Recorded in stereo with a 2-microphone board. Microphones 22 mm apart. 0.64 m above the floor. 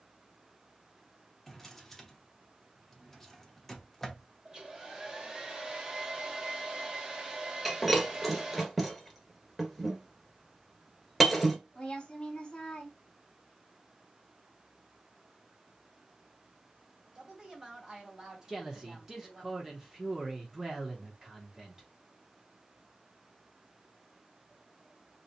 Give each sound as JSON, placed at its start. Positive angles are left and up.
{"t": 1.5, "sound": "a drawer", "side_deg": 10, "distance_m": 0.9}
{"t": 4.5, "sound": "a hair dryer", "side_deg": -30, "distance_m": 1.2}
{"t": 7.7, "sound": "breaking glass", "side_deg": 0, "distance_m": 1.1}
{"t": 11.8, "sound": "a woman speaking", "side_deg": 40, "distance_m": 1.4}
{"t": 17.1, "sound": "a woman speaking", "side_deg": -25, "distance_m": 1.7}
{"t": 18.5, "sound": "a man speaking", "side_deg": -25, "distance_m": 1.1}